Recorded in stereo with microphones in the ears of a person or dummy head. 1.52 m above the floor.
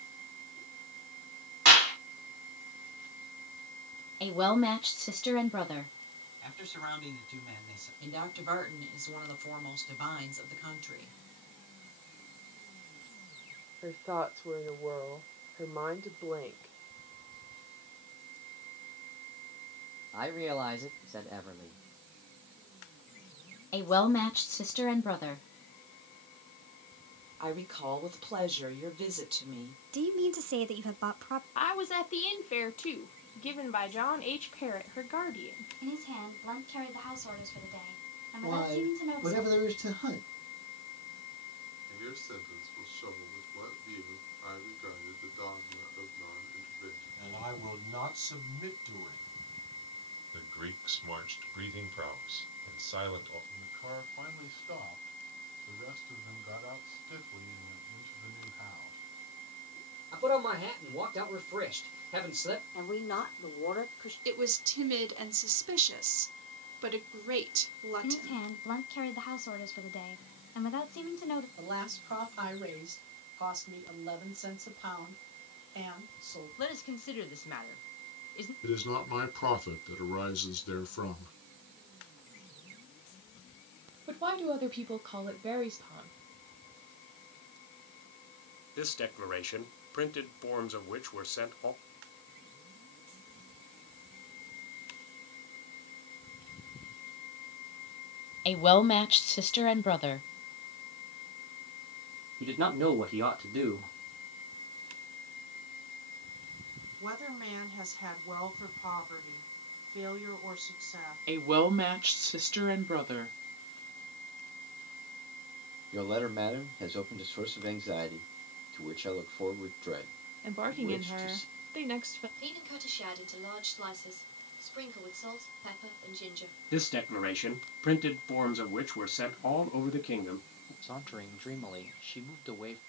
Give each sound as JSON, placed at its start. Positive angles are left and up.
{"t": 1.6, "sound": "a clap", "side_deg": -55, "distance_m": 2.5}
{"t": 4.2, "sound": "a woman speaking", "side_deg": 5, "distance_m": 0.9}
{"t": 6.4, "sound": "a man speaking", "side_deg": -80, "distance_m": 4.0}
{"t": 8.0, "sound": "a woman speaking", "side_deg": -75, "distance_m": 2.5}
{"t": 13.8, "sound": "a woman speaking", "side_deg": -10, "distance_m": 0.6}
{"t": 20.1, "sound": "a man speaking", "side_deg": -5, "distance_m": 0.5}
{"t": 23.7, "sound": "a woman speaking", "side_deg": 20, "distance_m": 0.9}
{"t": 27.4, "sound": "a woman speaking", "side_deg": -25, "distance_m": 1.3}
{"t": 29.9, "sound": "a woman speaking", "side_deg": -65, "distance_m": 0.6}
{"t": 31.6, "sound": "a woman speaking", "side_deg": 40, "distance_m": 0.9}
{"t": 35.8, "sound": "a woman speaking", "side_deg": -70, "distance_m": 3.0}
{"t": 38.4, "sound": "a man speaking", "side_deg": -70, "distance_m": 2.0}
{"t": 41.9, "sound": "a man speaking", "side_deg": -85, "distance_m": 3.5}
{"t": 47.2, "sound": "a man speaking", "side_deg": -70, "distance_m": 3.0}
{"t": 50.3, "sound": "a man speaking", "side_deg": -75, "distance_m": 2.0}
{"t": 53.5, "sound": "a man speaking", "side_deg": -80, "distance_m": 3.5}
{"t": 60.1, "sound": "a man speaking", "side_deg": -25, "distance_m": 1.8}
{"t": 62.7, "sound": "a woman speaking", "side_deg": 65, "distance_m": 1.1}
{"t": 64.2, "sound": "a woman speaking", "side_deg": -75, "distance_m": 0.9}
{"t": 68.0, "sound": "a woman speaking", "side_deg": 65, "distance_m": 0.9}
{"t": 71.6, "sound": "a woman speaking", "side_deg": -75, "distance_m": 3.5}
{"t": 76.6, "sound": "a man speaking", "side_deg": 70, "distance_m": 0.9}
{"t": 78.6, "sound": "a man speaking", "side_deg": 85, "distance_m": 1.3}
{"t": 84.1, "sound": "a woman speaking", "side_deg": -25, "distance_m": 0.7}
{"t": 88.8, "sound": "a man speaking", "side_deg": 80, "distance_m": 1.0}
{"t": 98.5, "sound": "a woman speaking", "side_deg": 35, "distance_m": 0.6}
{"t": 102.4, "sound": "a man speaking", "side_deg": -70, "distance_m": 0.9}
{"t": 107.0, "sound": "a woman speaking", "side_deg": -60, "distance_m": 1.6}
{"t": 111.3, "sound": "a woman speaking", "side_deg": -50, "distance_m": 0.8}
{"t": 115.9, "sound": "a man speaking", "side_deg": -20, "distance_m": 1.0}
{"t": 120.4, "sound": "a woman speaking", "side_deg": -40, "distance_m": 0.6}
{"t": 122.4, "sound": "a woman speaking", "side_deg": -75, "distance_m": 2.0}
{"t": 126.7, "sound": "a man speaking", "side_deg": 65, "distance_m": 1.0}
{"t": 130.8, "sound": "a man speaking", "side_deg": 10, "distance_m": 0.9}